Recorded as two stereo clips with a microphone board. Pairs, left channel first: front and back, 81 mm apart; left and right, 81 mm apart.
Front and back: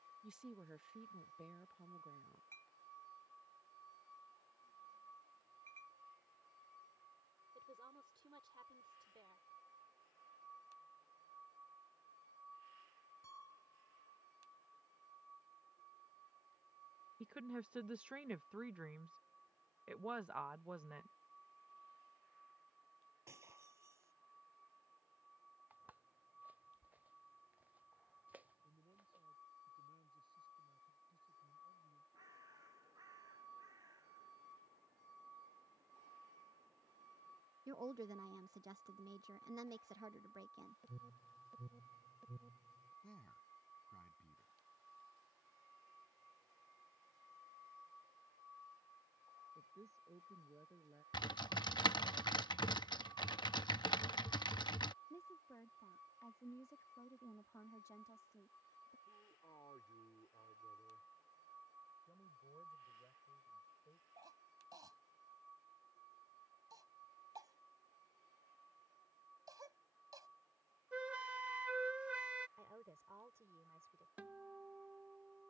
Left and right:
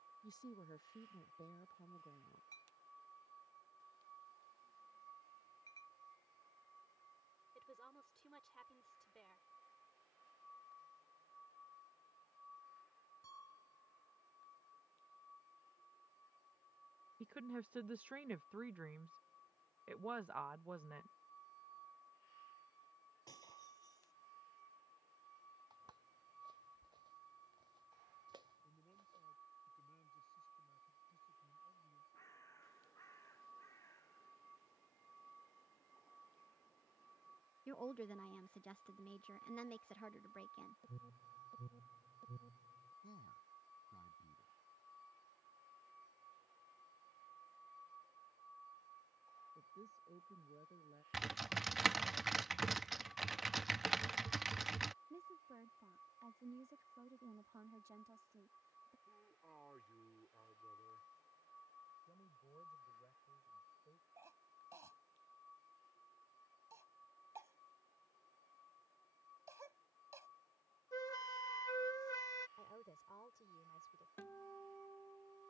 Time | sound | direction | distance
0.2 | a woman speaking | 100° left | ?
2.5 | a clink | 55° left | ?
7.5 | a woman speaking | 175° left | ?
13.2 | a piano | 50° left | ?
17.2 | a woman speaking | 130° right | ?
23.3 | breaking glass | 125° left | ?
25.7 | footsteps | 110° right | ?
28.6 | a man speaking | 170° left | ?
32.1 | a bird | 140° left | ?
37.7 | a woman speaking | 160° left | ?
40.8 | an alarm | 100° left | ?
43.0 | a man speaking | 75° left | ?
49.5 | a woman speaking | 130° right | ?
51.1 | typing on a keyboard | straight ahead | ?
55.1 | a woman speaking | 45° right | ?
59.1 | a man speaking | straight ahead | ?
62.1 | a man speaking | 55° left | ?
64.2 | a cough | 140° right | ?
70.9 | a flute | 110° left | ?
72.6 | a woman speaking | 125° left | ?
74.2 | a guitar | 125° left | ?